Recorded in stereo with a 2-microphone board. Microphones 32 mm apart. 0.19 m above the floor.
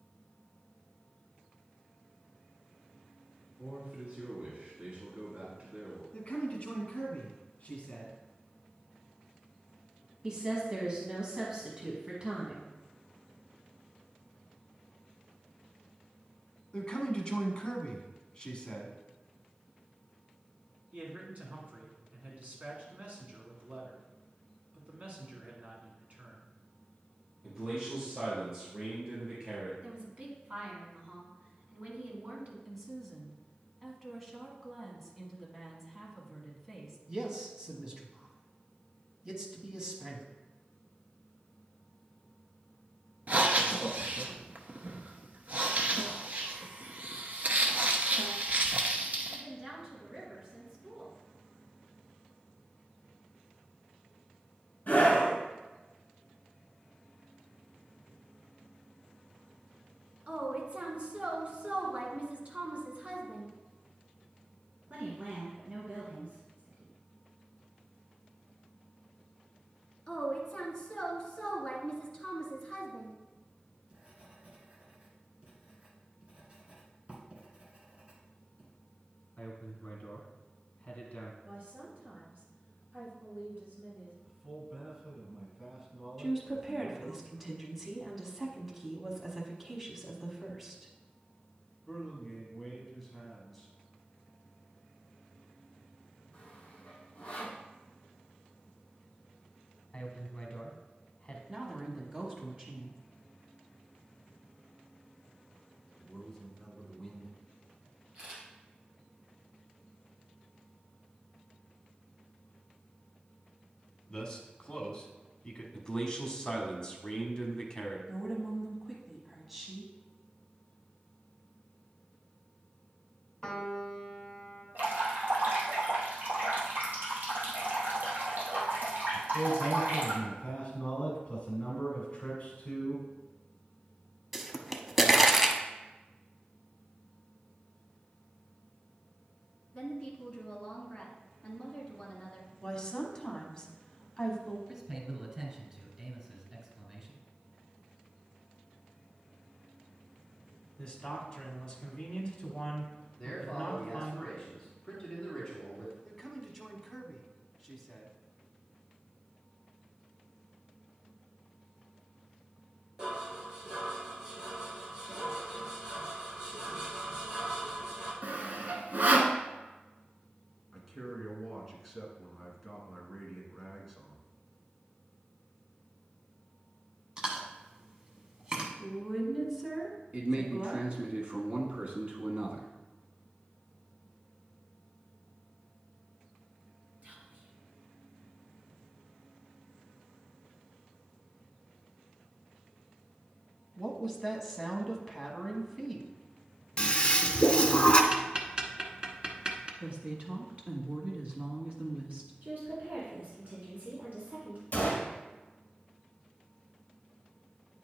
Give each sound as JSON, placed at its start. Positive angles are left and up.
{"t": 3.6, "sound": "a man speaking", "side_deg": -45, "distance_m": 1.7}
{"t": 6.1, "sound": "a man speaking", "side_deg": 40, "distance_m": 2.0}
{"t": 10.2, "sound": "a woman speaking", "side_deg": -25, "distance_m": 1.1}
{"t": 16.7, "sound": "a man speaking", "side_deg": 25, "distance_m": 1.3}
{"t": 20.9, "sound": "a man speaking", "side_deg": -50, "distance_m": 1.9}
{"t": 27.4, "sound": "a man speaking", "side_deg": -20, "distance_m": 3.0}
{"t": 29.8, "sound": "a woman speaking", "side_deg": -40, "distance_m": 2.0}
{"t": 32.6, "sound": "a woman speaking", "side_deg": 0, "distance_m": 1.7}
{"t": 37.1, "sound": "a man speaking", "side_deg": -25, "distance_m": 1.3}
{"t": 43.3, "sound": "breathing", "side_deg": -50, "distance_m": 0.8}
{"t": 49.3, "sound": "a woman speaking", "side_deg": -15, "distance_m": 3.0}
{"t": 54.9, "sound": "a scream", "side_deg": 45, "distance_m": 2.0}
{"t": 60.3, "sound": "a woman speaking", "side_deg": -35, "distance_m": 1.6}
{"t": 64.9, "sound": "a woman speaking", "side_deg": -45, "distance_m": 1.7}
{"t": 70.1, "sound": "a woman speaking", "side_deg": 20, "distance_m": 1.9}
{"t": 73.3, "sound": "writing", "side_deg": -35, "distance_m": 2.0}
{"t": 79.4, "sound": "a man speaking", "side_deg": 45, "distance_m": 2.0}
{"t": 81.4, "sound": "a woman speaking", "side_deg": -50, "distance_m": 3.0}
{"t": 84.2, "sound": "a man speaking", "side_deg": -15, "distance_m": 2.0}
{"t": 86.2, "sound": "a woman speaking", "side_deg": -5, "distance_m": 1.0}
{"t": 91.9, "sound": "a man speaking", "side_deg": 5, "distance_m": 1.1}
{"t": 96.3, "sound": "sawing", "side_deg": 35, "distance_m": 1.9}
{"t": 99.9, "sound": "a man speaking", "side_deg": 30, "distance_m": 1.1}
{"t": 101.5, "sound": "a woman speaking", "side_deg": -25, "distance_m": 1.5}
{"t": 106.0, "sound": "a man speaking", "side_deg": 10, "distance_m": 1.9}
{"t": 108.1, "sound": "a camera shutter", "side_deg": -30, "distance_m": 3.0}
{"t": 114.1, "sound": "a man speaking", "side_deg": 25, "distance_m": 1.2}
{"t": 115.7, "sound": "a man speaking", "side_deg": 20, "distance_m": 1.2}
{"t": 118.1, "sound": "a woman speaking", "side_deg": -5, "distance_m": 1.1}
{"t": 123.4, "sound": "a piano", "side_deg": 20, "distance_m": 1.2}
{"t": 124.8, "sound": "dripping", "side_deg": -60, "distance_m": 2.5}
{"t": 129.1, "sound": "a man speaking", "side_deg": 40, "distance_m": 1.5}
{"t": 134.3, "sound": "a pop", "side_deg": -5, "distance_m": 0.7}
{"t": 139.7, "sound": "a woman speaking", "side_deg": 20, "distance_m": 1.9}
{"t": 142.6, "sound": "a woman speaking", "side_deg": 25, "distance_m": 1.1}
{"t": 144.7, "sound": "a man speaking", "side_deg": -20, "distance_m": 1.9}
{"t": 150.8, "sound": "a man speaking", "side_deg": 20, "distance_m": 1.2}
{"t": 153.2, "sound": "a man speaking", "side_deg": 20, "distance_m": 2.0}
{"t": 156.0, "sound": "a man speaking", "side_deg": -5, "distance_m": 1.1}
{"t": 163.0, "sound": "dishes clattering", "side_deg": -25, "distance_m": 2.0}
{"t": 168.2, "sound": "sawing", "side_deg": -60, "distance_m": 0.8}
{"t": 170.7, "sound": "a man speaking", "side_deg": -5, "distance_m": 1.8}
{"t": 177.2, "sound": "chewing", "side_deg": -25, "distance_m": 1.0}
{"t": 178.8, "sound": "a woman speaking", "side_deg": -10, "distance_m": 1.5}
{"t": 180.1, "sound": "a man speaking", "side_deg": -40, "distance_m": 1.4}
{"t": 187.0, "sound": "whispering", "side_deg": -50, "distance_m": 2.0}
{"t": 193.8, "sound": "a woman speaking", "side_deg": 0, "distance_m": 1.1}
{"t": 196.8, "sound": "a toilet flushing", "side_deg": 30, "distance_m": 0.7}
{"t": 198.1, "sound": "ticking", "side_deg": -30, "distance_m": 0.9}
{"t": 199.8, "sound": "a woman speaking", "side_deg": -45, "distance_m": 1.5}
{"t": 202.4, "sound": "a woman speaking", "side_deg": -55, "distance_m": 2.5}
{"t": 204.7, "sound": "a gunshot", "side_deg": 50, "distance_m": 2.0}